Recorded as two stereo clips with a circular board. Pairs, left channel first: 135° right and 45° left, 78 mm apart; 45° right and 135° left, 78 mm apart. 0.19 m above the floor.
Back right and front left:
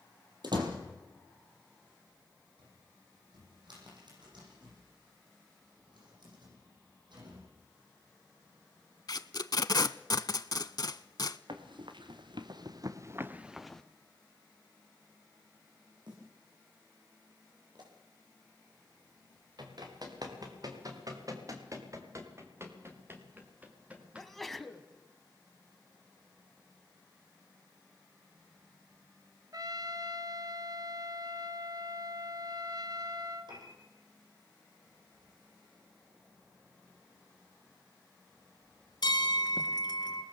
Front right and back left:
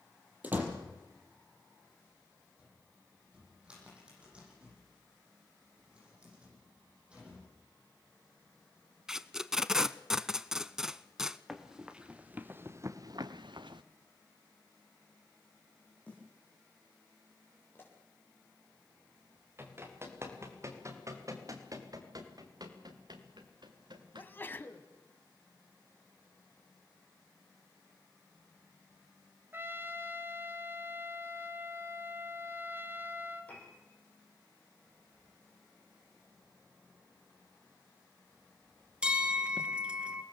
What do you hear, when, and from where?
0.4 s a door slam: 65° left, 5 m
2.6 s a cupboard door: 60° left, 10 m
9.1 s tape being pulled: 145° right, 0.6 m
11.5 s running footsteps: 50° left, 3 m; by 13.8 s 145° left, 1.5 m
16.1 s a snare drum: 25° left, 10 m
17.8 s a pop: 15° left, 7.5 m
19.6 s running footsteps: 75° left, 5.5 m; by 24.3 s 125° left, 3.5 m
24.2 s a sneeze: 50° right, 1.3 m
29.5 s a trumpet: 75° left, 1.2 m
33.5 s a piano: 25° left, 8.5 m
39.0 s a bell: 150° right, 2 m